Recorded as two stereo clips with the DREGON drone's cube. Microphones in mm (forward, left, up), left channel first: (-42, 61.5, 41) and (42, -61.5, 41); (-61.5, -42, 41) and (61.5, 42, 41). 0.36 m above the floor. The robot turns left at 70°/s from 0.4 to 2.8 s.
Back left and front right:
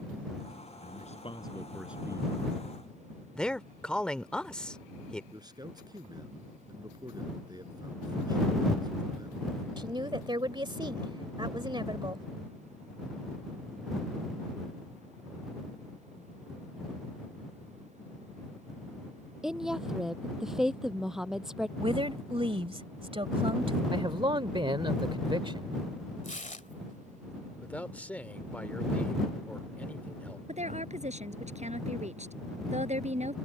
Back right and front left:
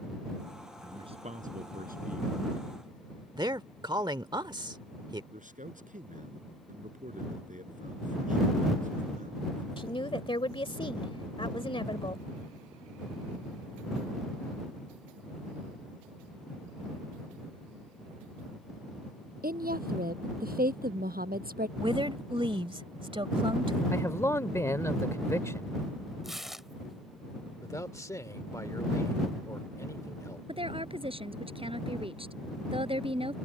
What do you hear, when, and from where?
0.8 s a man speaking: 105° left; by 2.3 s straight ahead
3.4 s a man speaking: 45° left
5.3 s a man speaking: 5° left
9.8 s a woman speaking: 105° right
19.4 s a woman speaking: 30° left
21.8 s a woman speaking: 10° right
23.9 s a man speaking: 85° right
26.2 s tearing paper: 120° left
27.6 s a man speaking: 170° right
30.5 s a woman speaking: 15° right